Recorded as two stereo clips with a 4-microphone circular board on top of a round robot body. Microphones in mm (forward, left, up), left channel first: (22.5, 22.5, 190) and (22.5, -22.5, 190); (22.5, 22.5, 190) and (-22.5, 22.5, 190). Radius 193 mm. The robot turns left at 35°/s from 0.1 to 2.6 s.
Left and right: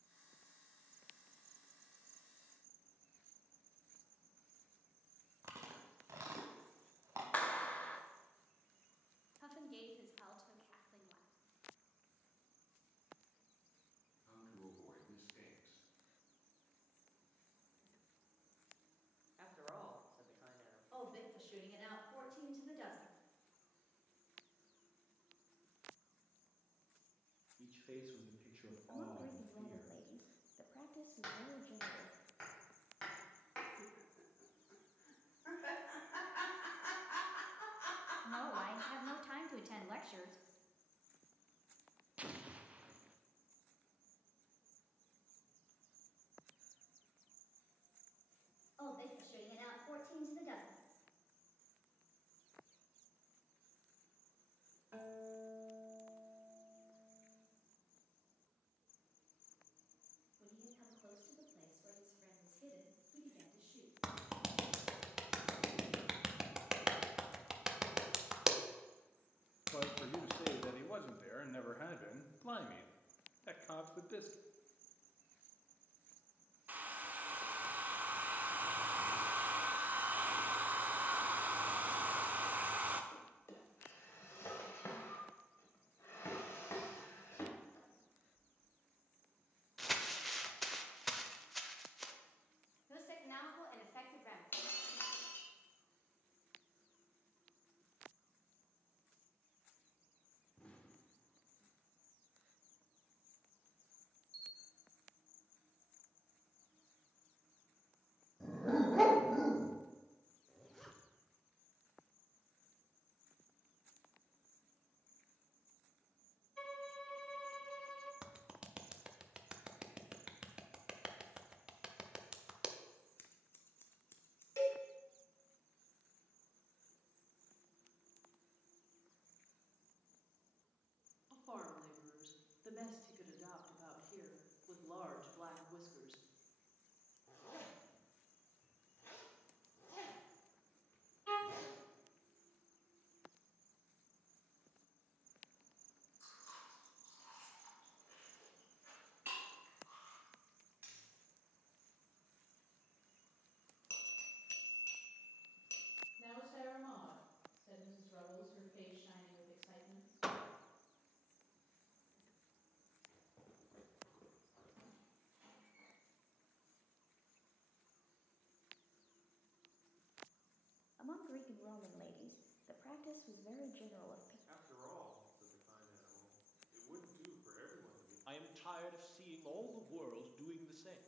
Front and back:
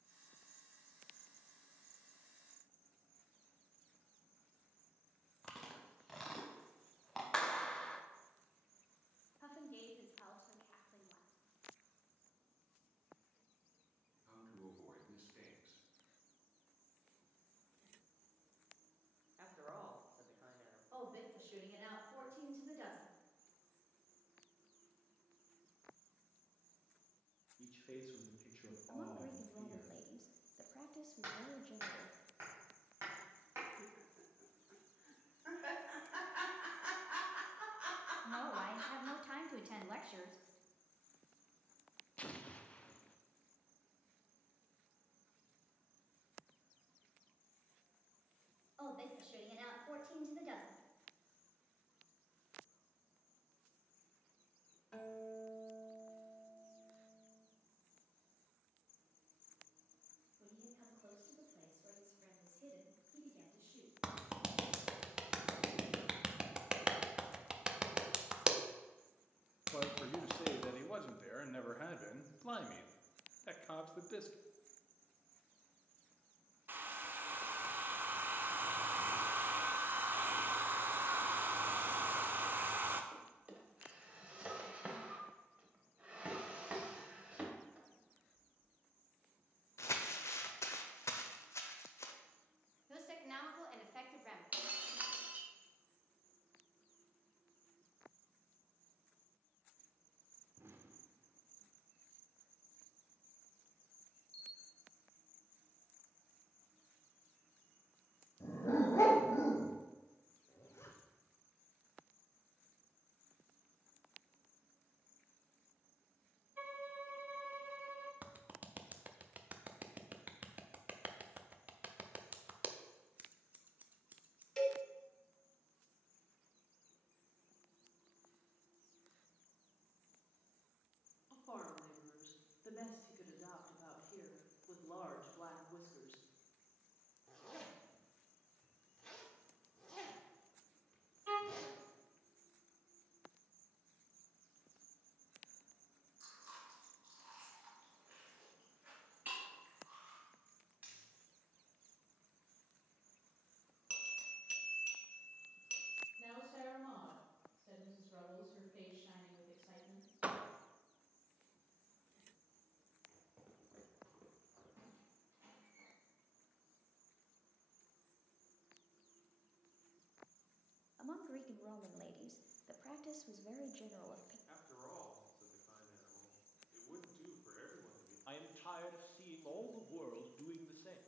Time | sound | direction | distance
5.4 | chewing | 90° right | 0.6 m
7.3 | a clap | 65° left | 1.2 m
9.4 | a woman speaking | 5° left | 1.5 m
14.2 | a man speaking | 130° left | 3 m
19.4 | a man speaking | 145° right | 1.6 m
20.9 | a woman speaking | 175° right | 3 m
27.6 | a man speaking | 50° right | 1.4 m
28.9 | a woman speaking | 80° left | 0.9 m
31.2 | hammering | 165° left | 3 m
33.8 | laughter | 130° left | 4 m
38.2 | a woman speaking | 145° right | 1.3 m
42.2 | an explosion | 45° right | 0.8 m
48.8 | a woman speaking | 115° left | 3 m
54.9 | a guitar | 70° right | 1.5 m
60.4 | a woman speaking | 170° right | 2 m
64.0 | a clap | 145° right | 0.9 m
69.7 | a man speaking | 60° left | 1.0 m
76.7 | a hair dryer | 140° right | 0.6 m
83.1 | a drawer | 120° left | 1.2 m
89.8 | crumpling | 5° left | 0.6 m
92.9 | a woman speaking | 105° left | 1.7 m
94.5 | breaking glass | 130° left | 1.1 m
100.6 | an explosion | 155° left | 0.9 m
104.3 | a camera shutter | 40° left | 1.4 m
108.4 | a dog barking | straight ahead | 1.1 m
110.5 | a zipper | 5° left | 0.8 m
116.6 | a violin | 160° left | 1.1 m
118.2 | a clap | 150° right | 0.8 m
123.2 | scissors | 125° left | 0.5 m
124.6 | a cowbell | 80° left | 1.3 m
131.3 | a woman speaking | 15° right | 1.8 m
137.3 | a zipper | 75° left | 1.8 m
141.3 | a violin | 145° left | 1.6 m
146.2 | chewing | 130° left | 3 m
149.2 | breaking glass | 130° right | 1.5 m
150.8 | a dropped coin | 130° right | 1.3 m
153.9 | a bell | 115° left | 1.5 m
156.2 | a woman speaking | 150° left | 3 m
160.2 | a door slam | 165° right | 0.7 m
163.1 | footsteps | 110° left | 3 m
164.8 | a squeak | 145° right | 1.7 m
171.0 | a woman speaking | 85° left | 1.0 m
174.5 | a man speaking | 75° right | 1.7 m
178.3 | a man speaking | 5° right | 1.0 m